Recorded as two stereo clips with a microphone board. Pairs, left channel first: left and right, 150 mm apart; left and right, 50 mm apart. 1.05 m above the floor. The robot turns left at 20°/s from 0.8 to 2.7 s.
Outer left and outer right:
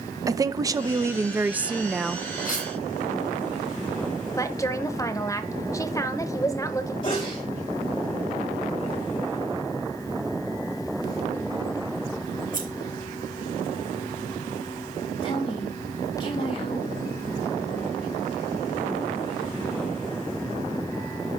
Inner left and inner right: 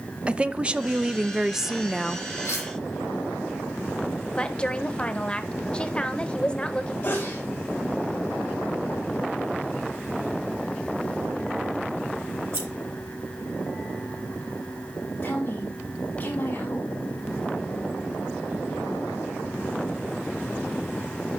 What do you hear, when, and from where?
0.3 s a woman speaking: 25° right (ahead or behind), 0.5 m; by 2.2 s centre (ahead or behind), 0.5 m
2.5 s cutlery clinking: 60° left (ahead or behind), 4 m; by 2.7 s 65° left (ahead or behind), 4 m
4.4 s a woman speaking: 20° left (ahead or behind), 0.8 m
7.0 s a sneeze: 35° left (ahead or behind), 5 m
12.5 s scissors: 65° right (ahead or behind), 5 m
15.2 s a woman speaking: 40° left (ahead or behind), 6 m